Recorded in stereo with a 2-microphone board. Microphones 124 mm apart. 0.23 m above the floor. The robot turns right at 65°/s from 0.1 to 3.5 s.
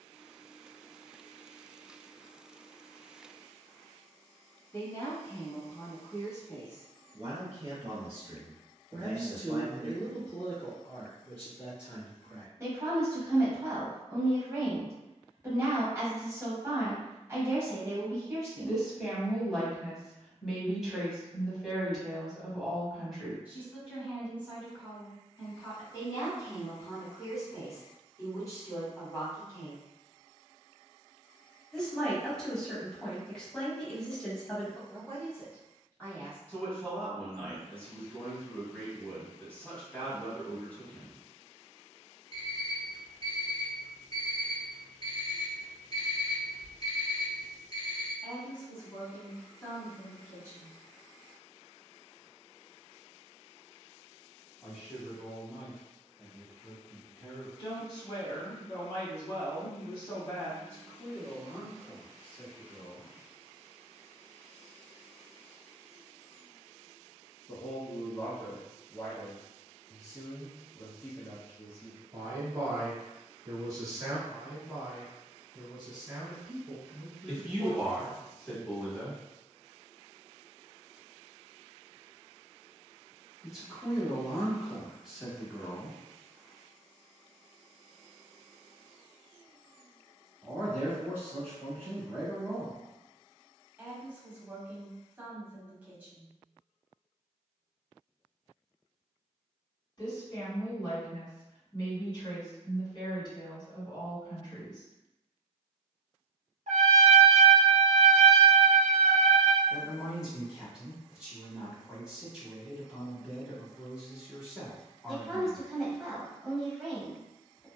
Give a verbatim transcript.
They now came upon a clear space. While camped on the stream, the man in Perhaps the to a five-minute little political art, which at that time he practiced. They promised to come at twelve, only it rained. But now, as it is so fine, I dare say they will be here soon. This family likeness may be traced in the fairy tales of all countries. She slipped her hand inside her collar and caught a... They now came upon a clear space in which stood a rocky cave. This might, up to a certain point, explain the existence of an... Well, what is it? I asked. So it fell out one night as he was going through a great wood that such bad weather overtook him. Agnes was woken from within the kitchen. I shivered all night, and it hurt me terribly. Don't swear, though might as well. He was so bad. It's clear alarm clock, said the girl. The hole grew longer, wider, and soon was deep enough to receive. By and by, there was a sound. By and by, there was a sound of people coming through. If you are, said Belinda. It's a queer alarm clock, said the girl. Are therefore such functions right or wrong? Agnes was working from within the kitchen. This family likeness may be traced in the fairy tales of all countries. That reminds me, Captain, that you are not quite situated upon a bed of roses yourself, are you? They promised to come at twelve, only it rained.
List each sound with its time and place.
4.7 s a woman speaking: 25° left (ahead or behind), 1.0 m
7.1 s a man speaking: 30° right (ahead or behind), 1.2 m
8.9 s a man speaking: 15° left (ahead or behind), 1.2 m
12.6 s a woman speaking: 20° right (ahead or behind), 1.0 m
18.7 s a woman speaking: centre (ahead or behind), 1.2 m
23.4 s a woman speaking: 10° right (ahead or behind), 1.7 m
25.9 s a woman speaking: 25° left (ahead or behind), 1.4 m
31.7 s a woman speaking: 5° left (ahead or behind), 1.1 m
34.9 s a woman speaking: 20° left (ahead or behind), 1.3 m
36.5 s a man speaking: 10° left (ahead or behind), 1.2 m
42.3 s an alarm clock: 35° left (ahead or behind), 1.1 m
48.2 s a woman speaking: 10° left (ahead or behind), 1.8 m
54.6 s a man speaking: 10° right (ahead or behind), 1.1 m
57.6 s a woman speaking: 35° left (ahead or behind), 1.6 m
60.6 s a man speaking: 10° left (ahead or behind), 1.4 m
67.5 s a man speaking: 20° left (ahead or behind), 2.0 m
72.1 s a man speaking: 30° right (ahead or behind), 1.1 m
74.3 s a man speaking: 10° right (ahead or behind), 1.4 m
77.3 s a man speaking: 5° left (ahead or behind), 1.1 m
83.4 s a man speaking: centre (ahead or behind), 1.1 m
90.4 s a man speaking: 20° right (ahead or behind), 1.0 m
93.8 s a woman speaking: 15° right (ahead or behind), 1.0 m
100.0 s a woman speaking: 40° left (ahead or behind), 1.8 m
106.7 s a trumpet: 85° right, 0.7 m
109.7 s a man speaking: 5° right (ahead or behind), 1.1 m
115.1 s a woman speaking: centre (ahead or behind), 1.0 m